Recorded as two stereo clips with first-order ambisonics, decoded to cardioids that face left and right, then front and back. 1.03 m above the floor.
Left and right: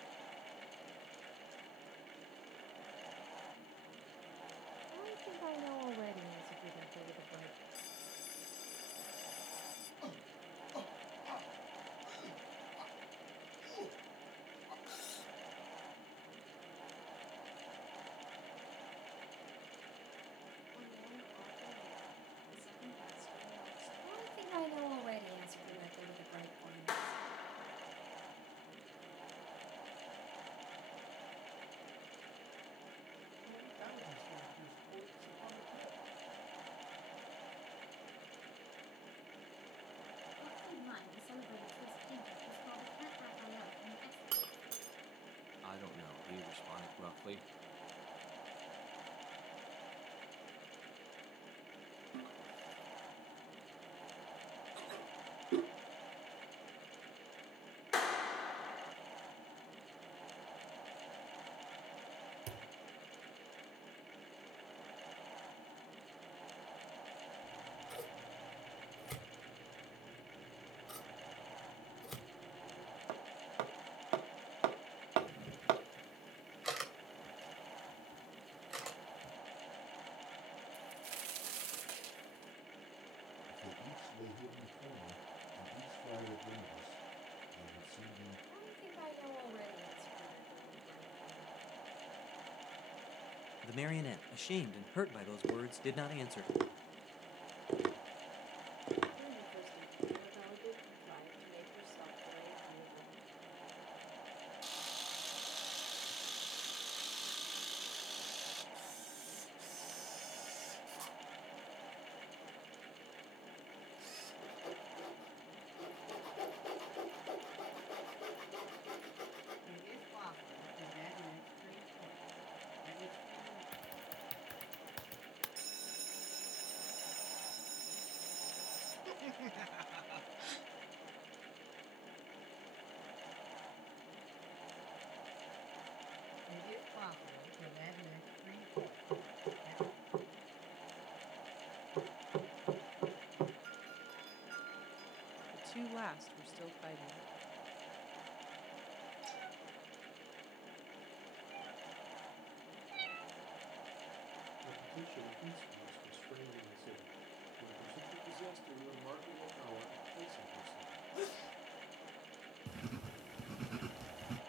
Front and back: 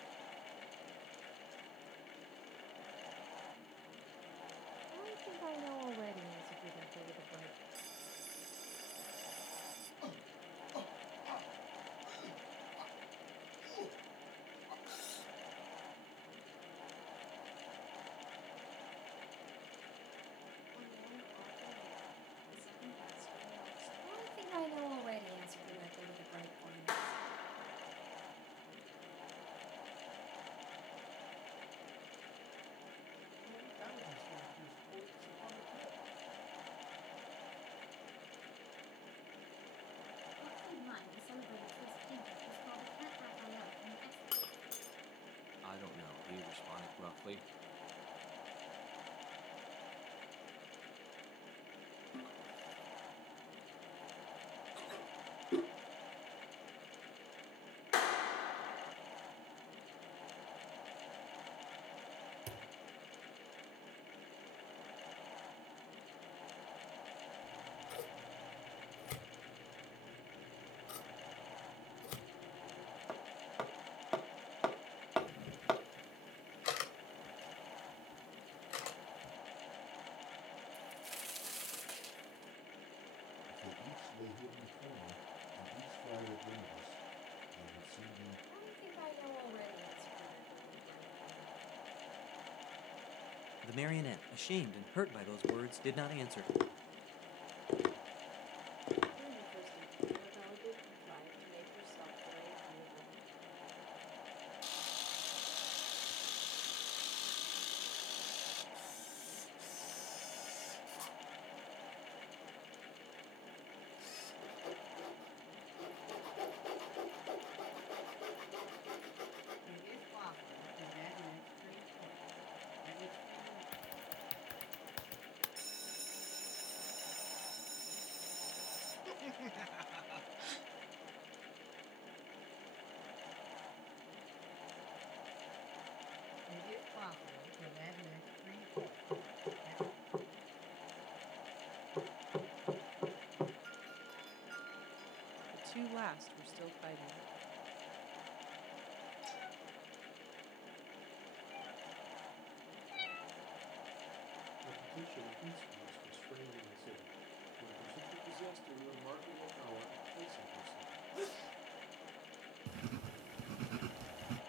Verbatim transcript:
I think I know already, as if you don't go with the break. I know already, answered the record with a bright glance. I don't know, he responded gruffly. They hid in the corner, and each fired at one of us. They would see me. I think I know already, answered. The marionette, ashamed and hurt by those words, did not answer. It is possible to add next three points. The two last were still fighting. Reputation of peacefulness was framed in the city, where a person who possessed a remarkable power of placing himself.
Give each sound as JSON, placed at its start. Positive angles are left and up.
{"t": 4.9, "sound": "a woman speaking", "azimuth_deg": -115, "distance_m": 0.6}
{"t": 7.8, "sound": "a bell", "azimuth_deg": 120, "distance_m": 0.8}
{"t": 10.0, "sound": "a shout", "azimuth_deg": 15, "distance_m": 7.0}
{"t": 14.9, "sound": "cutlery clinking", "azimuth_deg": 35, "distance_m": 0.9}
{"t": 20.8, "sound": "a woman speaking", "azimuth_deg": 20, "distance_m": 2.0}
{"t": 24.0, "sound": "a woman speaking", "azimuth_deg": -120, "distance_m": 2.5}
{"t": 26.9, "sound": "a clap", "azimuth_deg": 30, "distance_m": 1.0}
{"t": 33.5, "sound": "a man speaking", "azimuth_deg": -75, "distance_m": 4.5}
{"t": 40.4, "sound": "a woman speaking", "azimuth_deg": 40, "distance_m": 6.5}
{"t": 44.3, "sound": "breaking glass", "azimuth_deg": -55, "distance_m": 1.8}
{"t": 45.6, "sound": "a man speaking", "azimuth_deg": -120, "distance_m": 0.8}
{"t": 52.1, "sound": "a toilet flushing", "azimuth_deg": -70, "distance_m": 4.0}
{"t": 57.9, "sound": "a clap", "azimuth_deg": 20, "distance_m": 2.0}
{"t": 62.5, "sound": "a thud", "azimuth_deg": -130, "distance_m": 3.0}
{"t": 67.4, "sound": "scissors", "azimuth_deg": 0, "distance_m": 3.0}
{"t": 73.1, "sound": "hammering", "azimuth_deg": -85, "distance_m": 1.8}
{"t": 75.2, "sound": "a camera shutter", "azimuth_deg": -10, "distance_m": 2.5}
{"t": 80.7, "sound": "a crack", "azimuth_deg": -90, "distance_m": 4.5}
{"t": 83.5, "sound": "a man speaking", "azimuth_deg": 35, "distance_m": 5.0}
{"t": 88.5, "sound": "a woman speaking", "azimuth_deg": 5, "distance_m": 5.0}
{"t": 93.6, "sound": "a man speaking", "azimuth_deg": 25, "distance_m": 0.7}
{"t": 95.4, "sound": "tapping", "azimuth_deg": -25, "distance_m": 1.3}
{"t": 99.2, "sound": "a woman speaking", "azimuth_deg": -115, "distance_m": 3.0}
{"t": 104.6, "sound": "a camera shutter", "azimuth_deg": -10, "distance_m": 1.2}
{"t": 108.7, "sound": "a camera shutter", "azimuth_deg": -35, "distance_m": 2.5}
{"t": 114.4, "sound": "sawing", "azimuth_deg": 30, "distance_m": 3.5}
{"t": 119.7, "sound": "a man speaking", "azimuth_deg": 10, "distance_m": 6.0}
{"t": 123.7, "sound": "typing on a keyboard", "azimuth_deg": 0, "distance_m": 0.6}
{"t": 125.6, "sound": "a bell", "azimuth_deg": -85, "distance_m": 4.5}
{"t": 129.1, "sound": "laughter", "azimuth_deg": -80, "distance_m": 1.2}
{"t": 130.4, "sound": "a gasp", "azimuth_deg": -135, "distance_m": 3.5}
{"t": 136.5, "sound": "a man speaking", "azimuth_deg": -105, "distance_m": 5.0}
{"t": 138.8, "sound": "knocking", "azimuth_deg": -85, "distance_m": 0.7}
{"t": 143.6, "sound": "a doorbell", "azimuth_deg": -105, "distance_m": 3.5}
{"t": 145.5, "sound": "a woman speaking", "azimuth_deg": 175, "distance_m": 0.7}
{"t": 149.2, "sound": "a cat meowing", "azimuth_deg": -50, "distance_m": 1.0}
{"t": 154.6, "sound": "a man speaking", "azimuth_deg": -115, "distance_m": 2.5}
{"t": 158.1, "sound": "a man speaking", "azimuth_deg": -145, "distance_m": 2.5}
{"t": 161.2, "sound": "a sneeze", "azimuth_deg": 85, "distance_m": 0.8}
{"t": 162.7, "sound": "writing", "azimuth_deg": -165, "distance_m": 2.5}